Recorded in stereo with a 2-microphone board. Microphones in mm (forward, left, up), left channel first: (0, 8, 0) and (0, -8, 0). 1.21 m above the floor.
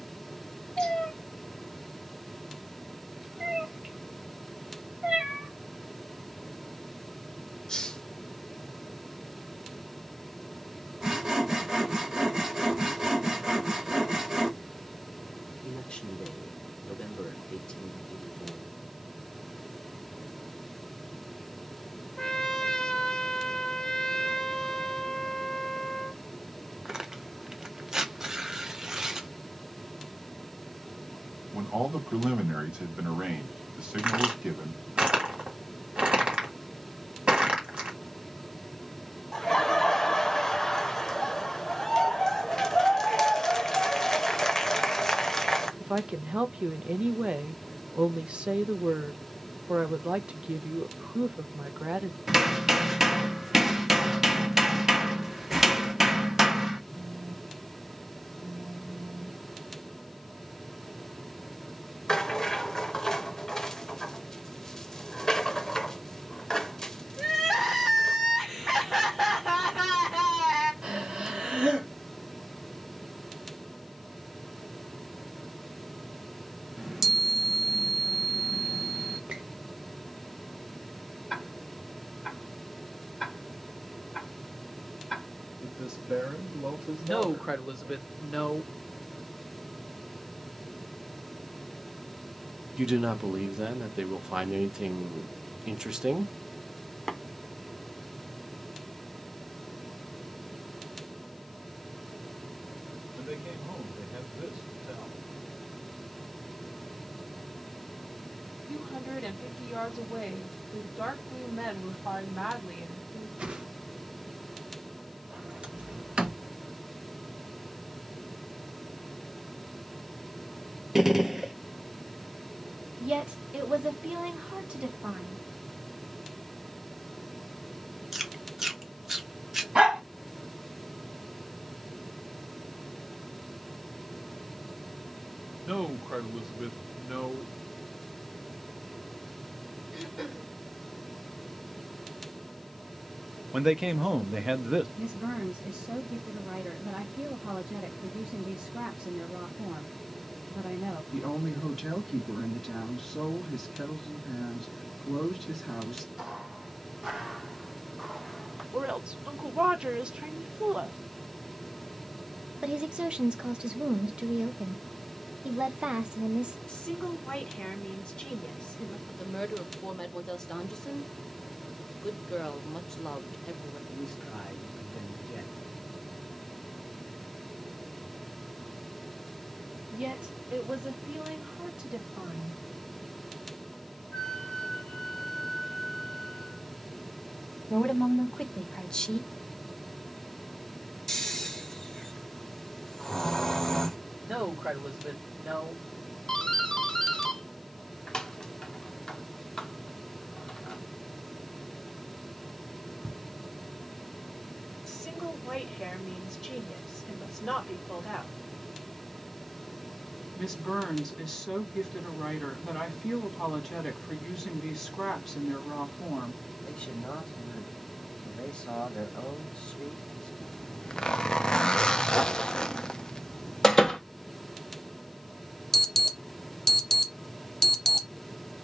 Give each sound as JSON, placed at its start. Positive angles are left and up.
{"t": 0.8, "sound": "a cat meowing", "side_deg": 35, "distance_m": 1.3}
{"t": 7.7, "sound": "a hiss", "side_deg": 35, "distance_m": 0.6}
{"t": 11.0, "sound": "sawing", "side_deg": -35, "distance_m": 1.3}
{"t": 15.6, "sound": "a man speaking", "side_deg": 60, "distance_m": 1.6}
{"t": 22.2, "sound": "a trumpet", "side_deg": 30, "distance_m": 0.9}
{"t": 26.9, "sound": "tearing paper", "side_deg": -35, "distance_m": 0.7}
{"t": 31.5, "sound": "a man speaking", "side_deg": -65, "distance_m": 1.4}
{"t": 34.0, "sound": "a crack", "side_deg": -80, "distance_m": 1.7}
{"t": 39.3, "sound": "laughter", "side_deg": 35, "distance_m": 0.8}
{"t": 45.8, "sound": "a woman speaking", "side_deg": -75, "distance_m": 0.6}
{"t": 52.3, "sound": "hammering", "side_deg": -20, "distance_m": 0.7}
{"t": 56.9, "sound": "a phone buzzing", "side_deg": 0, "distance_m": 1.9}
{"t": 62.1, "sound": "a rattle", "side_deg": 35, "distance_m": 0.7}
{"t": 67.2, "sound": "crying", "side_deg": -10, "distance_m": 1.5}
{"t": 70.8, "sound": "breathing", "side_deg": -60, "distance_m": 1.2}
{"t": 76.8, "sound": "a chime", "side_deg": -20, "distance_m": 1.1}
{"t": 79.3, "sound": "a squeak", "side_deg": -80, "distance_m": 0.7}
{"t": 81.3, "sound": "ticking", "side_deg": 0, "distance_m": 1.8}
{"t": 85.6, "sound": "a man speaking", "side_deg": -45, "distance_m": 0.9}
{"t": 87.0, "sound": "a man speaking", "side_deg": 20, "distance_m": 0.7}
{"t": 92.8, "sound": "a man speaking", "side_deg": -35, "distance_m": 0.6}
{"t": 97.1, "sound": "tapping", "side_deg": 10, "distance_m": 0.8}
{"t": 103.1, "sound": "a man speaking", "side_deg": -75, "distance_m": 1.4}
{"t": 108.7, "sound": "a woman speaking", "side_deg": -10, "distance_m": 1.8}
{"t": 113.4, "sound": "a whoosh", "side_deg": -80, "distance_m": 0.8}
{"t": 115.3, "sound": "a sliding door", "side_deg": -70, "distance_m": 0.9}
{"t": 121.0, "sound": "a gunshot", "side_deg": -30, "distance_m": 0.7}
{"t": 123.0, "sound": "a woman speaking", "side_deg": -75, "distance_m": 1.2}
{"t": 128.1, "sound": "chewing", "side_deg": -15, "distance_m": 0.8}
{"t": 129.8, "sound": "a dog barking", "side_deg": -65, "distance_m": 2.0}
{"t": 135.6, "sound": "a man speaking", "side_deg": -10, "distance_m": 1.0}
{"t": 139.9, "sound": "throat clearing", "side_deg": 0, "distance_m": 0.9}
{"t": 143.5, "sound": "a man speaking", "side_deg": -20, "distance_m": 0.5}
{"t": 145.0, "sound": "a woman speaking", "side_deg": -70, "distance_m": 1.0}
{"t": 151.1, "sound": "a woman speaking", "side_deg": -5, "distance_m": 2.0}
{"t": 156.2, "sound": "footsteps", "side_deg": -50, "distance_m": 1.8}
{"t": 158.7, "sound": "a woman speaking", "side_deg": -55, "distance_m": 0.5}
{"t": 162.6, "sound": "a woman speaking", "side_deg": -55, "distance_m": 0.7}
{"t": 166.7, "sound": "a woman speaking", "side_deg": 60, "distance_m": 1.6}
{"t": 169.1, "sound": "a woman speaking", "side_deg": 30, "distance_m": 0.6}
{"t": 173.9, "sound": "a man speaking", "side_deg": 10, "distance_m": 1.8}
{"t": 179.9, "sound": "a woman speaking", "side_deg": -60, "distance_m": 1.3}
{"t": 184.1, "sound": "a flute", "side_deg": 35, "distance_m": 1.5}
{"t": 187.7, "sound": "a woman speaking", "side_deg": 50, "distance_m": 0.8}
{"t": 191.1, "sound": "snoring", "side_deg": 20, "distance_m": 0.9}
{"t": 194.2, "sound": "a man speaking", "side_deg": -85, "distance_m": 1.6}
{"t": 196.3, "sound": "a doorbell", "side_deg": 40, "distance_m": 0.9}
{"t": 203.0, "sound": "ticking", "side_deg": 70, "distance_m": 0.8}
{"t": 204.9, "sound": "a woman speaking", "side_deg": 0, "distance_m": 1.8}
{"t": 210.4, "sound": "a woman speaking", "side_deg": 5, "distance_m": 1.9}
{"t": 216.7, "sound": "a man speaking", "side_deg": 55, "distance_m": 1.7}
{"t": 220.4, "sound": "a zipper", "side_deg": 45, "distance_m": 0.5}
{"t": 223.6, "sound": "a door slam", "side_deg": 25, "distance_m": 1.2}
{"t": 225.7, "sound": "an alarm", "side_deg": 20, "distance_m": 0.8}